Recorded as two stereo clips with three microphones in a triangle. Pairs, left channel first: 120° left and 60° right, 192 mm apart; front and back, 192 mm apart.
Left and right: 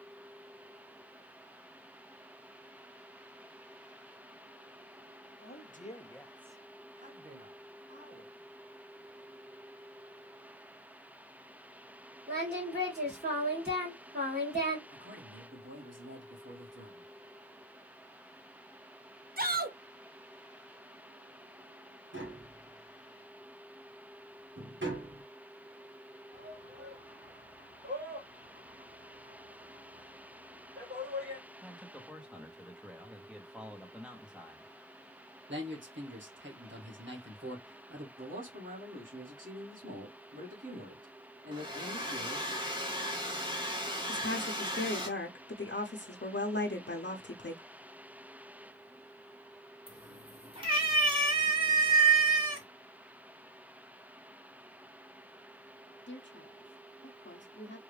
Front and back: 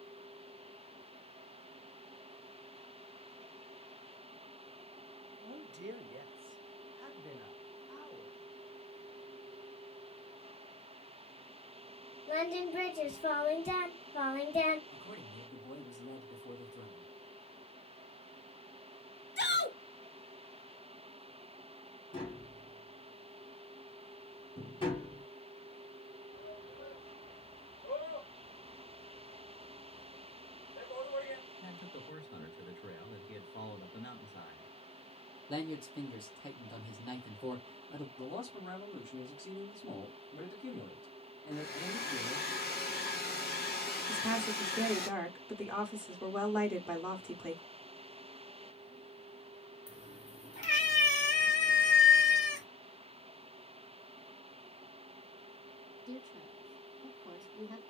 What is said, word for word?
Oh dear, yes. I've been up. London Bridge is falling down, falling down. Accordingly, the boy was led before the throne. No! Tad took the horse hunter to the trail that he had followed up the mountainside. Lanyard's fingers tightened on his knife and fork. The loss from revolution is exceedingly small, but it accumulates. And at the end of the day, his passage was very dark, but the offices were well lighted by lofty plates. Dear child, of course you have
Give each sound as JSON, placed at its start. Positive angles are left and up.
{"t": 5.4, "sound": "a man speaking", "azimuth_deg": 145, "distance_m": 0.8}
{"t": 12.3, "sound": "singing", "azimuth_deg": -45, "distance_m": 2.0}
{"t": 14.9, "sound": "a man speaking", "azimuth_deg": -55, "distance_m": 1.9}
{"t": 19.4, "sound": "a shout", "azimuth_deg": -20, "distance_m": 0.9}
{"t": 22.1, "sound": "tapping", "azimuth_deg": -65, "distance_m": 1.2}
{"t": 26.3, "sound": "a shout", "azimuth_deg": -45, "distance_m": 2.5}
{"t": 31.6, "sound": "a man speaking", "azimuth_deg": 25, "distance_m": 0.9}
{"t": 35.5, "sound": "a man speaking", "azimuth_deg": -65, "distance_m": 1.5}
{"t": 38.2, "sound": "a man speaking", "azimuth_deg": -50, "distance_m": 1.8}
{"t": 41.5, "sound": "a hair dryer", "azimuth_deg": 0, "distance_m": 1.0}
{"t": 44.1, "sound": "a woman speaking", "azimuth_deg": 95, "distance_m": 0.7}
{"t": 49.9, "sound": "a cat meowing", "azimuth_deg": -15, "distance_m": 1.9}
{"t": 56.1, "sound": "a woman speaking", "azimuth_deg": 115, "distance_m": 0.7}